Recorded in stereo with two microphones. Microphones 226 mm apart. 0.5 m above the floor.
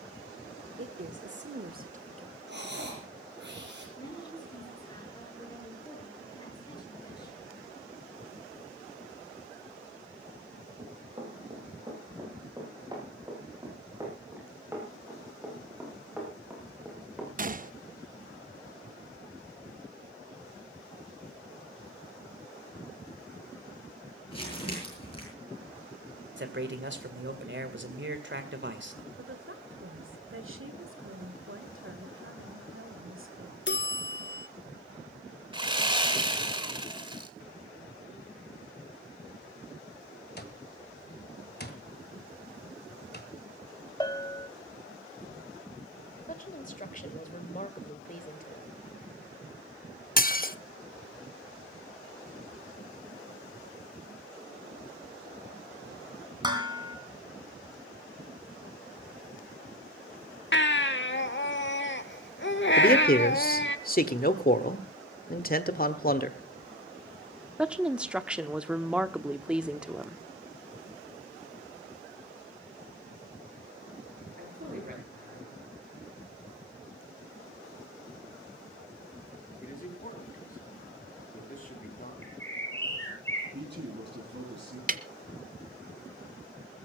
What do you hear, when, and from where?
0.8 s a woman speaking: 60° right (ahead or behind), 1.5 m; by 2.4 s 20° right (ahead or behind), 1.2 m
2.5 s breathing: 50° right (ahead or behind), 5.5 m
4.0 s a woman speaking: 20° left (ahead or behind), 9 m
10.8 s running footsteps: 20° right (ahead or behind), 9.5 m; by 17.3 s 5° right (ahead or behind), 8 m
17.4 s a gunshot: 40° right (ahead or behind), 0.6 m
24.3 s crumpling: 25° left (ahead or behind), 9 m
26.4 s a man speaking: 55° right (ahead or behind), 2.5 m
29.2 s a woman speaking: 65° right (ahead or behind), 1.7 m
33.7 s a bell: 55° left (ahead or behind), 0.6 m
35.5 s sawing: 20° right (ahead or behind), 1.9 m
40.4 s an alarm clock: 45° left (ahead or behind), 1.6 m
44.0 s a bell: 20° left (ahead or behind), 0.5 m
46.3 s a woman speaking: 35° left (ahead or behind), 1.9 m
50.2 s dishes clattering: 40° left (ahead or behind), 0.7 m
56.4 s dishes clattering: 20° right (ahead or behind), 3 m
60.5 s a baby crying: 55° left (ahead or behind), 1.0 m
62.8 s a man speaking: 40° left (ahead or behind), 1.4 m
67.6 s a woman speaking: 5° right (ahead or behind), 0.9 m
74.4 s a man speaking: 40° right (ahead or behind), 9.5 m
79.6 s a man speaking: 35° left (ahead or behind), 4.5 m
82.2 s a bird: 10° left (ahead or behind), 8.5 m
83.5 s a man speaking: 50° right (ahead or behind), 5 m
84.9 s a snare drum: 40° right (ahead or behind), 0.9 m